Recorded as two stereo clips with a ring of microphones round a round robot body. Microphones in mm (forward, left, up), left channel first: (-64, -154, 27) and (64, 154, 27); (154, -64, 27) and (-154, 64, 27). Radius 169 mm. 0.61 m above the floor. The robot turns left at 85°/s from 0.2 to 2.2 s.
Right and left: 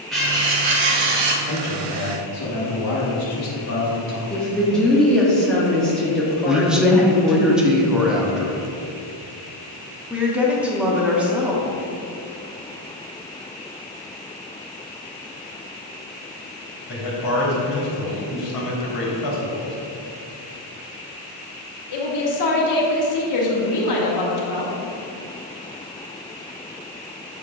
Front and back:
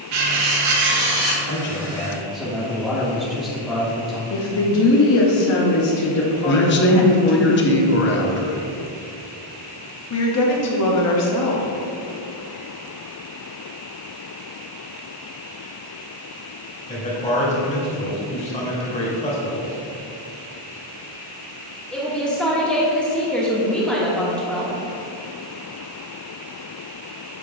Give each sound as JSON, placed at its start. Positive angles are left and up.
{"t": 0.1, "sound": "cutlery clinking", "azimuth_deg": 160, "distance_m": 1.4}
{"t": 1.4, "sound": "a man speaking", "azimuth_deg": -50, "distance_m": 1.6}
{"t": 4.3, "sound": "a woman speaking", "azimuth_deg": -25, "distance_m": 0.9}
{"t": 6.4, "sound": "a man speaking", "azimuth_deg": -20, "distance_m": 0.9}
{"t": 10.1, "sound": "a woman speaking", "azimuth_deg": -20, "distance_m": 1.2}
{"t": 16.9, "sound": "a man speaking", "azimuth_deg": -90, "distance_m": 1.7}
{"t": 21.9, "sound": "a woman speaking", "azimuth_deg": -110, "distance_m": 1.2}